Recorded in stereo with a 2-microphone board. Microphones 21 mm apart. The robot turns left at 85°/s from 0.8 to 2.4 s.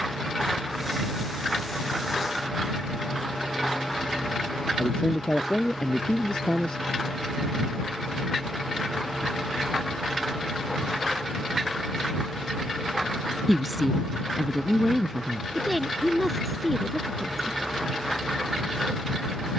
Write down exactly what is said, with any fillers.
I returned to California and repeated this promise. You see it. Evidently waiting for him. Again, you must see it. Look at it.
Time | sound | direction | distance
4.8 | a man speaking | 45° left (ahead or behind) | ?
13.5 | a woman speaking | 5° right (ahead or behind) | ?
15.6 | a woman speaking | 5° right (ahead or behind) | ?